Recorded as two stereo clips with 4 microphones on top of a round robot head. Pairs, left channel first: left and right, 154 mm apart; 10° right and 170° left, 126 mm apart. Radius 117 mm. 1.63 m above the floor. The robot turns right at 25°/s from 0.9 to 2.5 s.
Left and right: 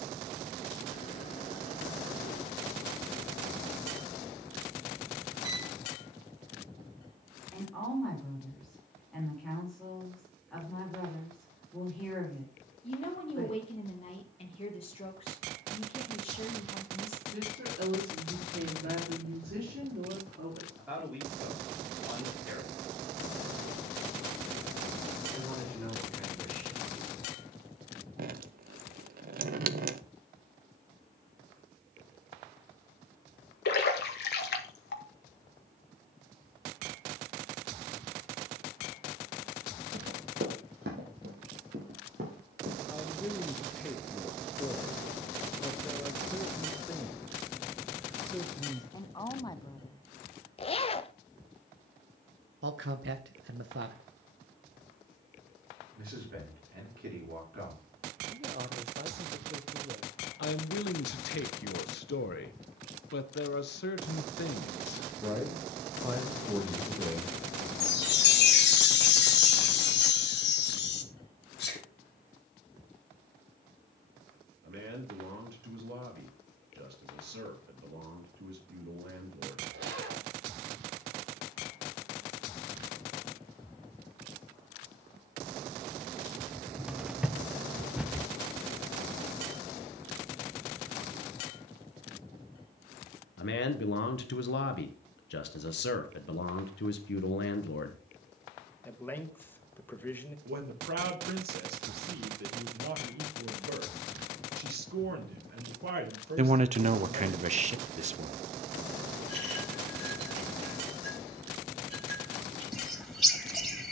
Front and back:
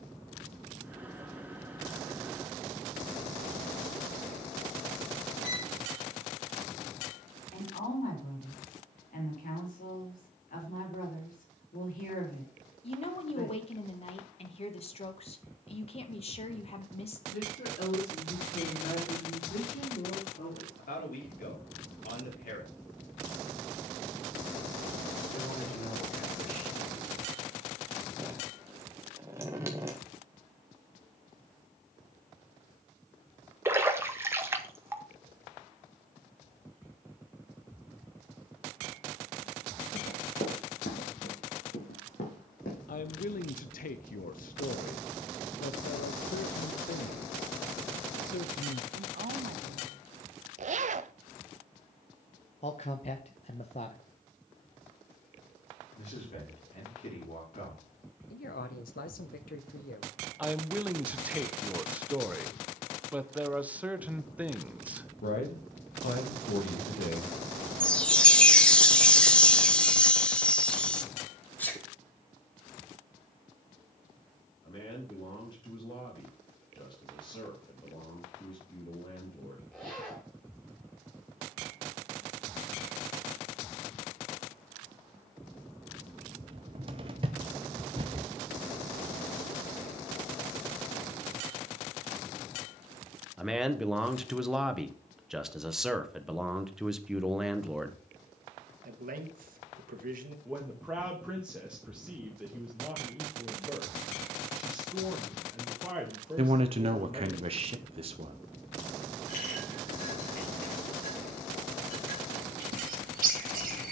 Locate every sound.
5.4 s a violin: 20° right, 5.5 m
7.5 s a woman speaking: straight ahead, 5.5 m
12.8 s a woman speaking: 30° left, 2 m
17.3 s a woman speaking: 45° right, 5 m
20.8 s a man speaking: 5° right, 5 m
25.3 s a man speaking: 10° left, 5 m
28.2 s dripping: 110° right, 0.6 m
33.6 s a splash: 100° left, 1.7 m
39.9 s running footsteps: 55° right, 3 m; by 42.8 s 40° right, 4.5 m
42.9 s a man speaking: straight ahead, 0.7 m
48.9 s a woman speaking: 155° left, 1.1 m
50.6 s a zipper: 145° left, 0.7 m
52.6 s a man speaking: 65° right, 1.0 m
56.0 s a man speaking: 55° right, 6 m
58.3 s a man speaking: 30° right, 1.0 m
60.4 s a man speaking: 90° left, 0.9 m
65.2 s a man speaking: 10° right, 2 m
67.8 s a chime: 70° left, 0.8 m
71.6 s a sneeze: 70° left, 4.5 m
74.6 s a man speaking: 70° right, 3.5 m
79.7 s a zipper: 95° right, 3 m
86.4 s a cupboard door: 170° right, 0.5 m
93.4 s a man speaking: 85° left, 1.2 m
98.8 s a man speaking: 170° left, 1.9 m
100.5 s a man speaking: 105° right, 2.0 m
106.4 s a man speaking: 135° right, 0.9 m
109.3 s a clink: 30° right, 6 m
112.7 s a bird: straight behind, 3 m